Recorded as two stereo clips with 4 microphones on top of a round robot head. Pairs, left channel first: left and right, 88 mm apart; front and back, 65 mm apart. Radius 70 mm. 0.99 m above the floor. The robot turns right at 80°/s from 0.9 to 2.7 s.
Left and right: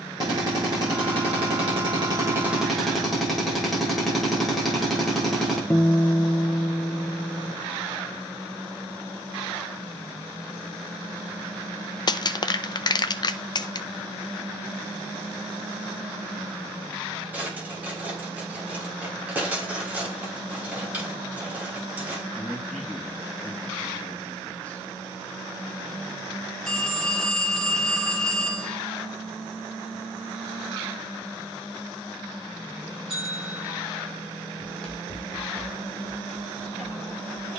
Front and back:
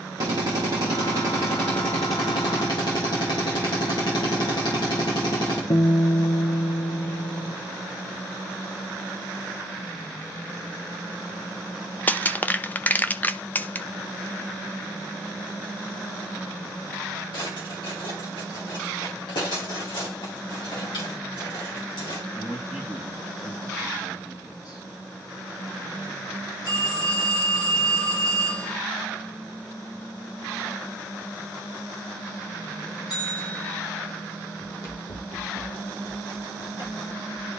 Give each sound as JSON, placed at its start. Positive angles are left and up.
{"t": 0.2, "sound": "a drill", "azimuth_deg": -145, "distance_m": 3.0}
{"t": 5.7, "sound": "a guitar", "azimuth_deg": 20, "distance_m": 1.0}
{"t": 12.1, "sound": "crushing", "azimuth_deg": 65, "distance_m": 0.6}
{"t": 17.3, "sound": "a drawer", "azimuth_deg": -20, "distance_m": 3.0}
{"t": 22.3, "sound": "a man speaking", "azimuth_deg": 15, "distance_m": 4.5}
{"t": 26.6, "sound": "a phone ringing", "azimuth_deg": 5, "distance_m": 2.5}
{"t": 33.1, "sound": "a bell", "azimuth_deg": -5, "distance_m": 6.0}
{"t": 34.6, "sound": "running footsteps", "azimuth_deg": 15, "distance_m": 1.5}